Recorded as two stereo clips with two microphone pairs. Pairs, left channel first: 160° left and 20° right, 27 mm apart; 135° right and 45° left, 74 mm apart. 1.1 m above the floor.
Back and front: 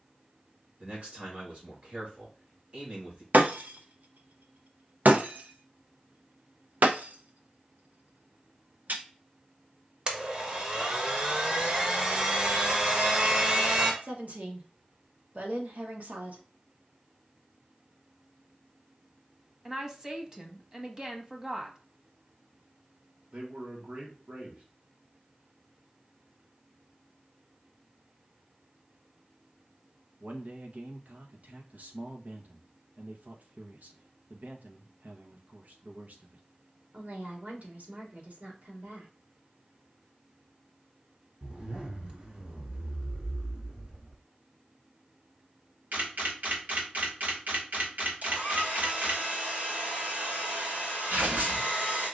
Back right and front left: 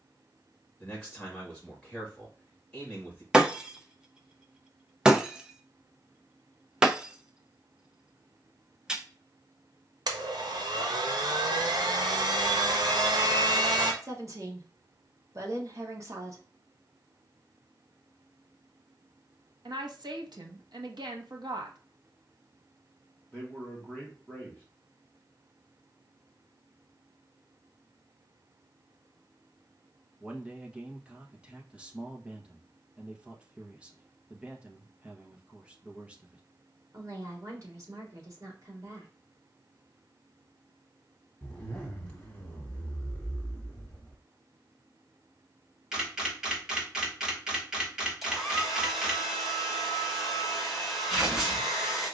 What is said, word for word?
The next time I was more careful, aiming with the... seventeen. Berlin herring salad. And I saved him, and again forgot. They were a great race. One day a gamecock attacked a small bantam, and they fought furiously, the bantam having, of course, the worst of it. Only I wonder as Margaret has not come back.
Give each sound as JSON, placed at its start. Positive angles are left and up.
{"t": 0.8, "sound": "a man speaking", "azimuth_deg": -50, "distance_m": 1.7}
{"t": 3.3, "sound": "breaking glass", "azimuth_deg": -35, "distance_m": 0.7}
{"t": 10.1, "sound": "a blender", "azimuth_deg": 35, "distance_m": 1.1}
{"t": 14.0, "sound": "a woman speaking", "azimuth_deg": 0, "distance_m": 1.3}
{"t": 19.6, "sound": "a woman speaking", "azimuth_deg": 45, "distance_m": 1.1}
{"t": 23.3, "sound": "a man speaking", "azimuth_deg": -35, "distance_m": 1.5}
{"t": 30.2, "sound": "a man speaking", "azimuth_deg": -25, "distance_m": 1.1}
{"t": 36.9, "sound": "a woman speaking", "azimuth_deg": 0, "distance_m": 2.0}
{"t": 41.4, "sound": "a zipper", "azimuth_deg": -65, "distance_m": 1.4}
{"t": 45.9, "sound": "a camera shutter", "azimuth_deg": -35, "distance_m": 1.6}
{"t": 48.2, "sound": "a hair dryer", "azimuth_deg": -40, "distance_m": 2.5}
{"t": 51.1, "sound": "tearing paper", "azimuth_deg": -40, "distance_m": 2.5}